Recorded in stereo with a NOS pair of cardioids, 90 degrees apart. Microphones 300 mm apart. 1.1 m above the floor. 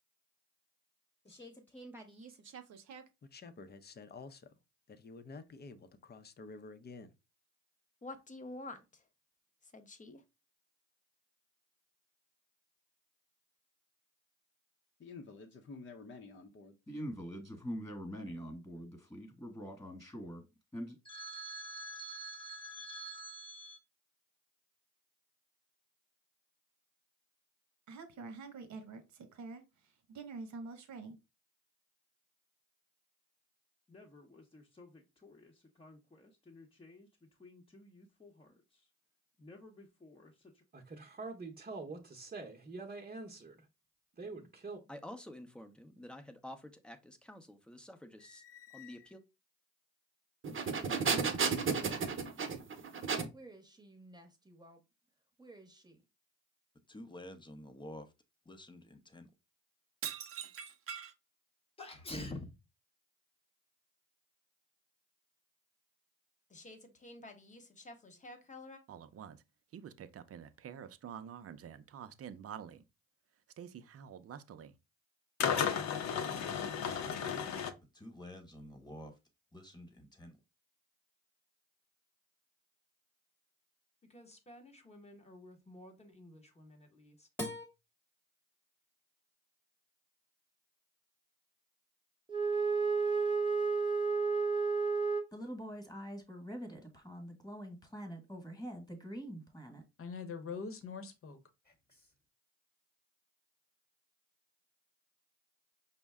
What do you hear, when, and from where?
1.2 s a woman speaking: 20° left, 1.0 m; by 3.1 s 80° right, 0.8 m
3.2 s a man speaking: 35° left, 0.6 m
8.0 s a woman speaking: 25° left, 0.8 m
15.0 s a man speaking: 40° left, 0.7 m
16.9 s a man speaking: 10° left, 1.5 m
21.1 s a phone ringing: 15° left, 0.8 m
27.9 s a woman speaking: 70° right, 1.2 m
33.9 s a man speaking: 20° left, 0.8 m
40.7 s a man speaking: 30° right, 0.8 m
44.9 s a man speaking: 5° left, 0.7 m
48.2 s a squeak: 50° left, 0.8 m
50.4 s breathing: 45° right, 0.9 m
53.3 s a woman speaking: 15° right, 1.0 m
56.8 s a man speaking: 15° left, 0.7 m
60.0 s dishes clattering: 45° right, 0.6 m
61.8 s a sneeze: 20° left, 0.8 m
66.5 s a woman speaking: 25° left, 1.1 m
68.9 s a man speaking: 50° right, 0.6 m
75.4 s a drill: 65° left, 0.7 m
77.8 s a man speaking: 15° left, 1.3 m
84.0 s a woman speaking: 20° left, 1.2 m
87.4 s a guitar: 5° left, 1.2 m
92.3 s a flute: 15° right, 0.7 m
95.3 s a woman speaking: 15° left, 1.4 m
100.0 s a woman speaking: 50° left, 0.9 m
101.6 s whispering: 15° left, 1.2 m